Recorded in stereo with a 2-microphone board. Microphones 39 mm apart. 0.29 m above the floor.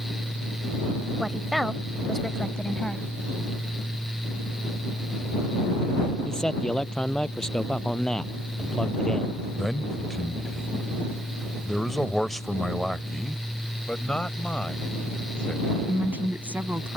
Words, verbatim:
What he felt was reflected in her. He set the electron microscope up on that and plugged it in. Then continued he, "There is a horse for my lackey, but not mine." He mentioned it several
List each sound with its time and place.
1.2 s a woman speaking: 10° right (ahead or behind); by 3.0 s 25° left (ahead or behind)
6.2 s a man speaking: 15° left (ahead or behind)
9.6 s a man speaking: 5° left (ahead or behind)
13.9 s a man speaking: 25° left (ahead or behind)
15.9 s a woman speaking: 55° right (ahead or behind)